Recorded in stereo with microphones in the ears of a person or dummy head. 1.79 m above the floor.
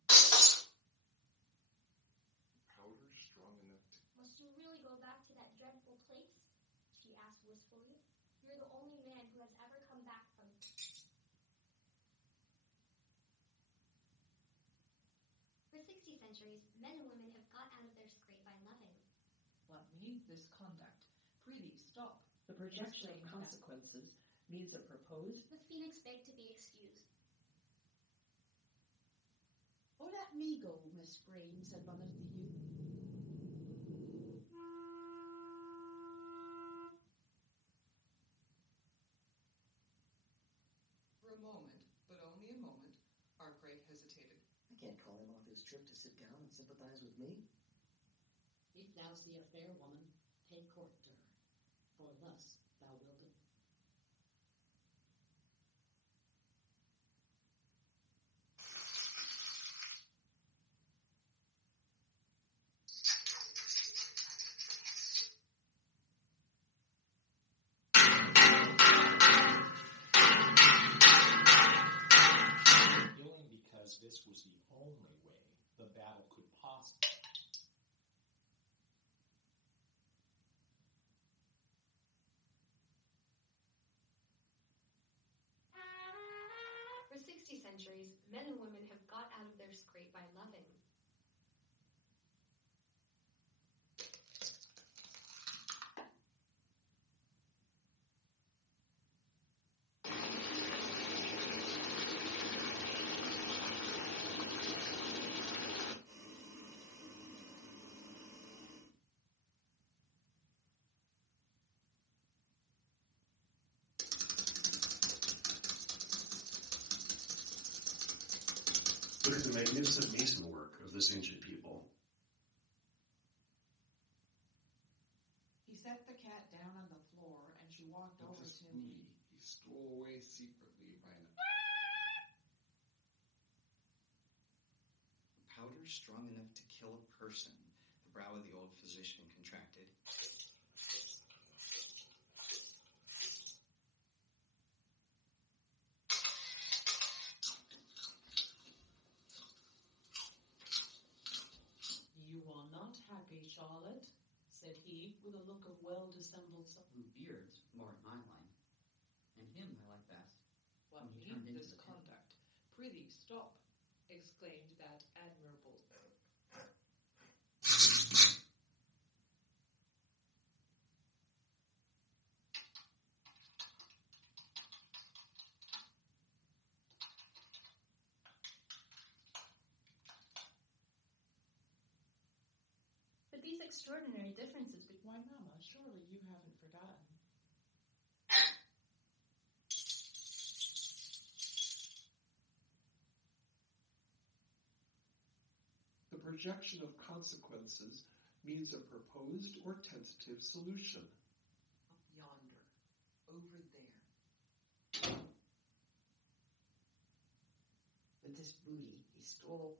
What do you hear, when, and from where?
0.1 s breaking glass: 15° left (ahead or behind), 1.7 m
2.5 s a man speaking: 15° right (ahead or behind), 0.6 m
4.2 s a woman speaking: 60° right (ahead or behind), 0.5 m
10.6 s keys jangling: 20° right (ahead or behind), 1.7 m
15.7 s a woman speaking: 55° left (ahead or behind), 0.8 m
19.7 s a woman speaking: 5° right (ahead or behind), 1.3 m
22.5 s a man speaking: 5° right (ahead or behind), 0.8 m
25.5 s a woman speaking: 50° right (ahead or behind), 0.7 m
30.0 s a woman speaking: 5° right (ahead or behind), 1.1 m
31.5 s breathing: 10° left (ahead or behind), 1.0 m
34.5 s a flute: 15° right (ahead or behind), 0.6 m
41.2 s a woman speaking: centre (ahead or behind), 1.3 m
44.7 s a man speaking: 10° right (ahead or behind), 1.1 m
48.7 s a man speaking: 40° right (ahead or behind), 0.7 m
58.6 s crumpling: 20° right (ahead or behind), 0.7 m
62.9 s scissors: 50° right (ahead or behind), 1.0 m
67.9 s hammering: 55° left (ahead or behind), 0.8 m
73.2 s a man speaking: 40° right (ahead or behind), 1.0 m
77.0 s dripping: centre (ahead or behind), 1.0 m
85.7 s a trumpet: 25° left (ahead or behind), 1.4 m
87.1 s a woman speaking: 5° left (ahead or behind), 1.6 m
94.0 s tearing paper: 85° right, 0.5 m
96.0 s tapping: 60° left (ahead or behind), 1.1 m
100.0 s boiling: 60° left (ahead or behind), 0.6 m
106.0 s boiling: 20° right (ahead or behind), 1.7 m
114.0 s typing on a keyboard: 75° right (ahead or behind), 0.6 m
119.2 s a man speaking: 25° right (ahead or behind), 1.4 m
125.7 s a woman speaking: 40° left (ahead or behind), 0.8 m
128.2 s a man speaking: 50° left (ahead or behind), 0.8 m
131.4 s singing: 30° left (ahead or behind), 0.5 m
135.4 s a man speaking: 60° left (ahead or behind), 0.7 m
140.1 s a running tap: 15° right (ahead or behind), 1.5 m
146.1 s a camera shutter: 5° left (ahead or behind), 0.7 m
147.4 s chewing: 5° left (ahead or behind), 0.9 m
152.1 s a woman speaking: 45° left (ahead or behind), 1.0 m
156.9 s a man speaking: 65° left (ahead or behind), 0.9 m
160.9 s a woman speaking: 45° left (ahead or behind), 0.8 m
165.9 s sawing: 5° left (ahead or behind), 0.8 m
167.6 s writing: 25° right (ahead or behind), 1.4 m
172.5 s typing on a keyboard: 40° right (ahead or behind), 1.1 m
178.2 s crushing: 35° right (ahead or behind), 1.4 m
183.3 s a woman speaking: 10° right (ahead or behind), 0.6 m
185.0 s a woman speaking: 25° left (ahead or behind), 0.5 m
188.3 s a gasp: 10° right (ahead or behind), 0.8 m
189.7 s keys jangling: 30° right (ahead or behind), 1.8 m
196.1 s a man speaking: 10° left (ahead or behind), 1.1 m
201.9 s a woman speaking: 20° right (ahead or behind), 1.3 m
204.9 s a door slam: 35° right (ahead or behind), 1.9 m
208.2 s a man speaking: 25° right (ahead or behind), 1.2 m